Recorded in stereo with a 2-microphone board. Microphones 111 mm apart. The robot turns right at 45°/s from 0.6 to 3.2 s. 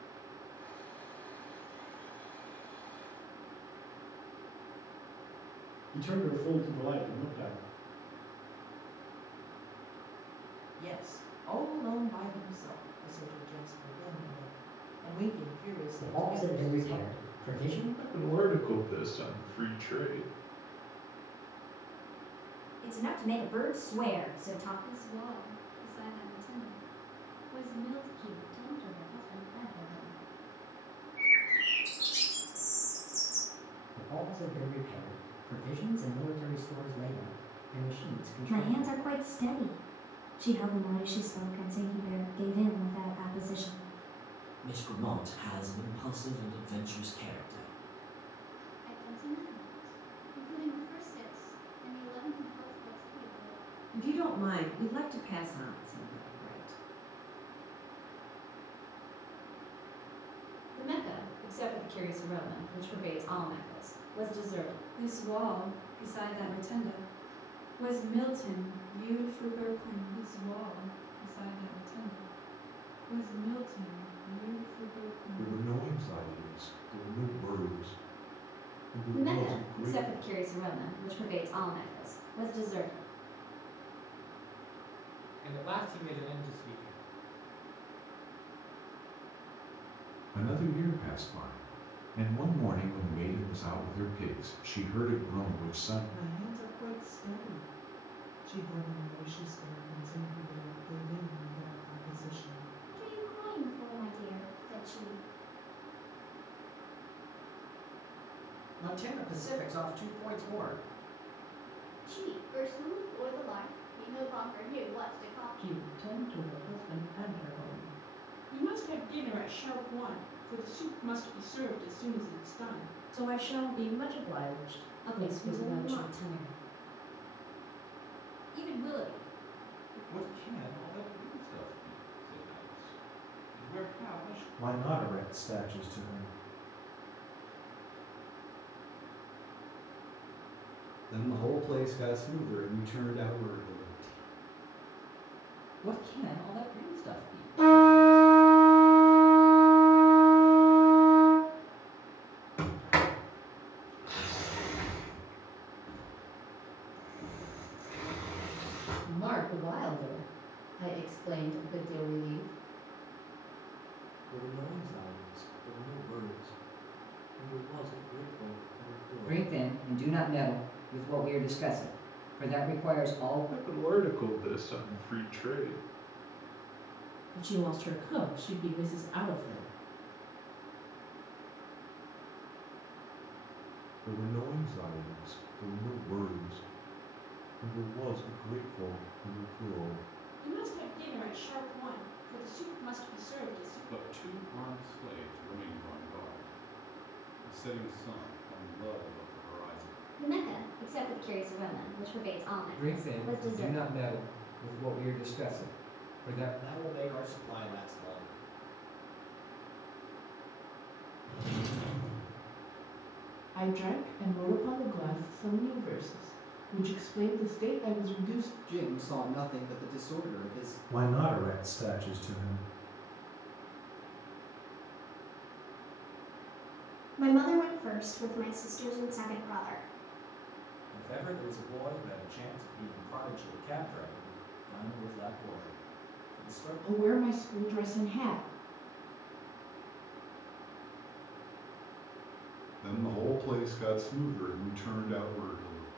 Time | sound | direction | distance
5.9 | a man speaking | 45° left (ahead or behind) | 2 m
10.8 | a woman speaking | 10° right (ahead or behind) | 1.1 m
16.0 | a man speaking | 45° left (ahead or behind) | 1.8 m
18.0 | a man speaking | 45° left (ahead or behind) | 2 m
22.8 | a woman speaking | 20° left (ahead or behind) | 1.3 m
24.8 | a woman speaking | 15° right (ahead or behind) | 1.8 m
28.2 | a woman speaking | 35° right (ahead or behind) | 1.5 m
31.2 | a bird | 25° left (ahead or behind) | 1.1 m
34.0 | a man speaking | 15° right (ahead or behind) | 1.0 m
38.5 | a woman speaking | 15° right (ahead or behind) | 1.1 m
44.6 | a man speaking | 20° left (ahead or behind) | 1.5 m
48.9 | a woman speaking | centre (ahead or behind) | 1.4 m
53.9 | a woman speaking | 15° left (ahead or behind) | 1.6 m
60.8 | a woman speaking | 30° right (ahead or behind) | 1.3 m
65.0 | a woman speaking | 20° left (ahead or behind) | 1.8 m
70.1 | a woman speaking | 25° left (ahead or behind) | 1.7 m
75.4 | a man speaking | 40° left (ahead or behind) | 1.8 m
79.1 | a woman speaking | 20° right (ahead or behind) | 1.8 m
85.4 | a man speaking | 10° left (ahead or behind) | 1.1 m
90.3 | a man speaking | 25° right (ahead or behind) | 1.6 m
96.1 | a woman speaking | 15° left (ahead or behind) | 1.8 m
102.9 | a woman speaking | 5° left (ahead or behind) | 1.3 m
108.8 | a man speaking | 25° right (ahead or behind) | 1.7 m
112.1 | a woman speaking | 20° right (ahead or behind) | 2 m
115.6 | a woman speaking | 15° left (ahead or behind) | 1.4 m
118.5 | a woman speaking | 50° left (ahead or behind) | 2.0 m
123.1 | a woman speaking | 30° right (ahead or behind) | 1.4 m
125.0 | a woman speaking | 55° left (ahead or behind) | 1.8 m
128.5 | a woman speaking | 10° right (ahead or behind) | 1.1 m
130.1 | a man speaking | 20° left (ahead or behind) | 1.0 m
134.6 | a man speaking | 20° left (ahead or behind) | 1.3 m
141.1 | a man speaking | 40° left (ahead or behind) | 1.3 m
144.0 | whispering | 15° right (ahead or behind) | 1.4 m
145.8 | a man speaking | 40° left (ahead or behind) | 1.4 m
147.6 | a trumpet | 60° left (ahead or behind) | 1.1 m
152.6 | a sliding door | 20° left (ahead or behind) | 1.1 m
159.1 | a woman speaking | 35° left (ahead or behind) | 2.0 m
164.3 | a man speaking | 35° left (ahead or behind) | 1.5 m
169.3 | a man speaking | 5° right (ahead or behind) | 2 m
173.5 | a man speaking | 5° left (ahead or behind) | 1.2 m
177.3 | a woman speaking | 35° right (ahead or behind) | 2 m
184.1 | a man speaking | 30° right (ahead or behind) | 1.8 m
190.4 | a woman speaking | 40° left (ahead or behind) | 1.8 m
193.9 | a man speaking | centre (ahead or behind) | 1.1 m
200.2 | a woman speaking | 15° right (ahead or behind) | 1.2 m
202.8 | a man speaking | 10° right (ahead or behind) | 2 m
206.6 | a man speaking | 20° left (ahead or behind) | 1.4 m
211.3 | a drawer | 30° right (ahead or behind) | 1.6 m
213.6 | a woman speaking | 20° left (ahead or behind) | 1.6 m
218.7 | a man speaking | 15° right (ahead or behind) | 1.9 m
220.9 | a man speaking | 25° right (ahead or behind) | 1.4 m
227.2 | a woman speaking | 20° right (ahead or behind) | 1.1 m
230.9 | a man speaking | 20° left (ahead or behind) | 1.3 m
236.8 | a woman speaking | 5° left (ahead or behind) | 1.1 m
242.8 | a man speaking | 10° left (ahead or behind) | 1.1 m